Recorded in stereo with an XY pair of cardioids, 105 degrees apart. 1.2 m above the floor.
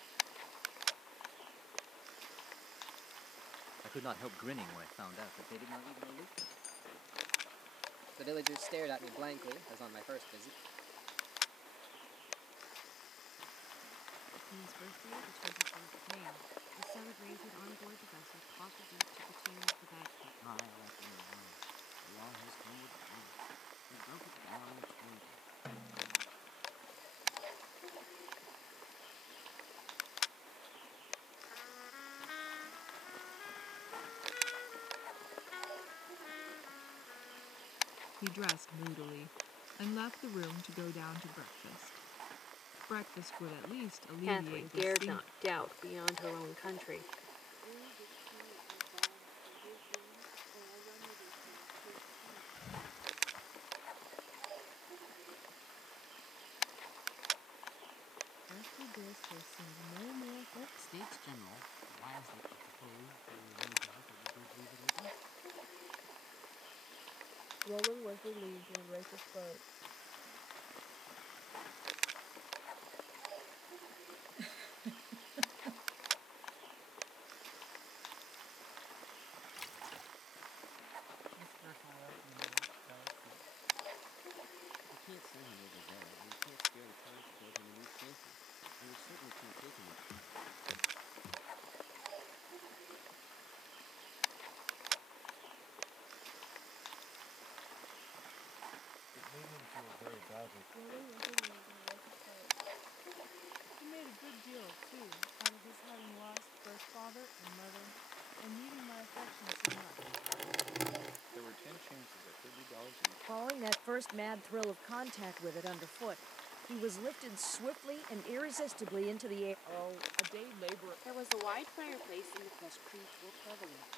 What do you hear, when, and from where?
3.8 s a man speaking: 35° right; by 6.3 s 55° left
6.4 s breaking glass: 55° left
8.2 s a man speaking: 60° right
14.4 s a woman speaking: 30° left
20.4 s a man speaking: 70° left
25.6 s a snare drum: straight ahead
31.5 s a trumpet: 45° left
38.2 s a woman speaking: 65° left
44.2 s a woman speaking: 25° left
47.6 s a woman speaking: 65° right
52.5 s a thud: 45° left
58.5 s a woman speaking: 50° left
60.8 s a man speaking: 55° left
62.5 s a man speaking: 60° left
67.7 s a woman speaking: 5° left
74.4 s a giggle: 50° right
79.5 s a splash: 5° left
81.4 s a man speaking: 70° right
84.9 s a man speaking: 65° left
90.1 s knocking: 65° left
99.1 s a man speaking: 5° right
100.7 s a woman speaking: 45° right
103.8 s a woman speaking: 55° left
109.7 s dripping: 15° right
111.3 s a man speaking: 15° right
113.3 s a woman speaking: 35° right
119.7 s a woman speaking: 65° right
121.0 s a woman speaking: 60° left
122.6 s a woman speaking: 10° left